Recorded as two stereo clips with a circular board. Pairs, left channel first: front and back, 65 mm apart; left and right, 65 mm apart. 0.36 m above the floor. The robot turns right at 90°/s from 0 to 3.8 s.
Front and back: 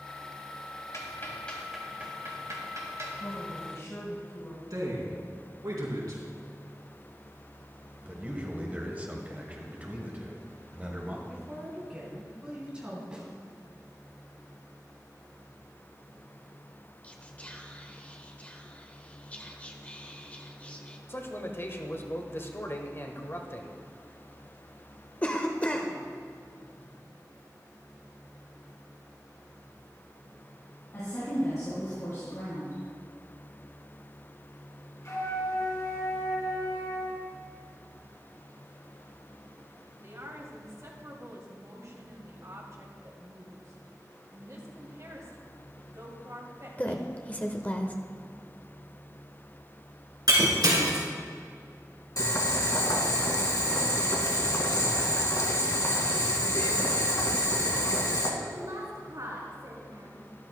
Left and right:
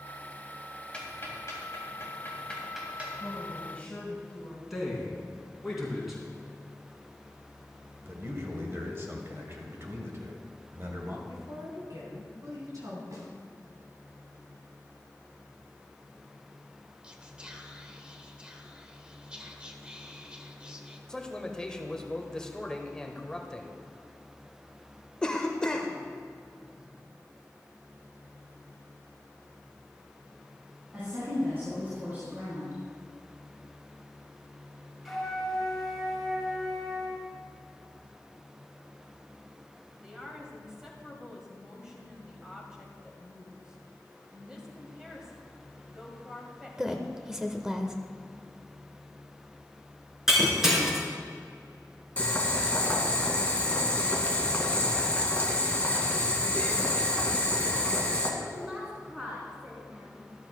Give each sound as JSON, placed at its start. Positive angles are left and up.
{"t": 0.9, "sound": "ticking", "azimuth_deg": 20, "distance_m": 2.5}
{"t": 3.2, "sound": "a woman speaking", "azimuth_deg": -25, "distance_m": 2.0}
{"t": 4.7, "sound": "a man speaking", "azimuth_deg": 180, "distance_m": 3.5}
{"t": 8.0, "sound": "a man speaking", "azimuth_deg": -125, "distance_m": 2.0}
{"t": 11.3, "sound": "a woman speaking", "azimuth_deg": -110, "distance_m": 4.0}
{"t": 13.1, "sound": "a snare drum", "azimuth_deg": -105, "distance_m": 2.5}
{"t": 17.0, "sound": "whispering", "azimuth_deg": -30, "distance_m": 1.2}
{"t": 21.1, "sound": "a man speaking", "azimuth_deg": 20, "distance_m": 1.2}
{"t": 25.2, "sound": "a cough", "azimuth_deg": 30, "distance_m": 0.9}
{"t": 30.9, "sound": "a woman speaking", "azimuth_deg": -35, "distance_m": 4.0}
{"t": 35.0, "sound": "a flute", "azimuth_deg": 5, "distance_m": 2.0}
{"t": 40.0, "sound": "a woman speaking", "azimuth_deg": -170, "distance_m": 2.0}
{"t": 46.8, "sound": "a woman speaking", "azimuth_deg": -20, "distance_m": 0.9}
{"t": 50.3, "sound": "breaking glass", "azimuth_deg": -170, "distance_m": 3.0}
{"t": 52.2, "sound": "boiling", "azimuth_deg": 25, "distance_m": 1.9}
{"t": 58.4, "sound": "a woman speaking", "azimuth_deg": -165, "distance_m": 4.0}